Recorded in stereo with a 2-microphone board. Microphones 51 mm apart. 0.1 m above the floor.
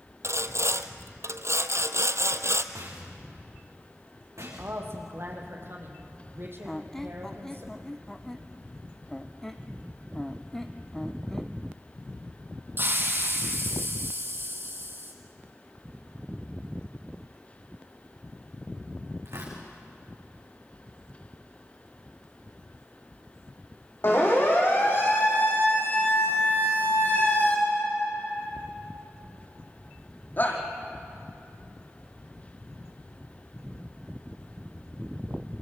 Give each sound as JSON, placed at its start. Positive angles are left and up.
{"t": 0.2, "sound": "sawing", "side_deg": -65, "distance_m": 1.0}
{"t": 2.8, "sound": "a rattle", "side_deg": -80, "distance_m": 6.0}
{"t": 4.6, "sound": "a woman speaking", "side_deg": -50, "distance_m": 4.5}
{"t": 6.7, "sound": "a squeak", "side_deg": 5, "distance_m": 1.1}
{"t": 12.8, "sound": "a hiss", "side_deg": -45, "distance_m": 3.0}
{"t": 19.2, "sound": "tearing paper", "side_deg": -70, "distance_m": 7.5}
{"t": 24.0, "sound": "a siren", "side_deg": 50, "distance_m": 7.5}
{"t": 30.4, "sound": "a shout", "side_deg": 40, "distance_m": 4.0}